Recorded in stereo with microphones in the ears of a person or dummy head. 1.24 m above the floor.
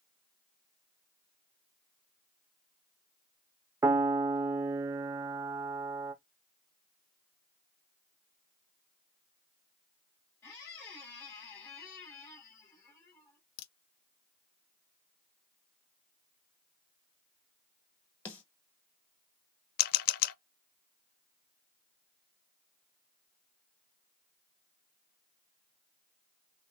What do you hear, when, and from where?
3.8 s a piano: 15° right (ahead or behind), 0.6 m
10.4 s a squeak: 15° left (ahead or behind), 1.6 m
13.6 s a crack: 55° left (ahead or behind), 0.6 m
18.2 s a snare drum: 15° left (ahead or behind), 1.5 m
19.8 s a camera shutter: 60° left (ahead or behind), 0.6 m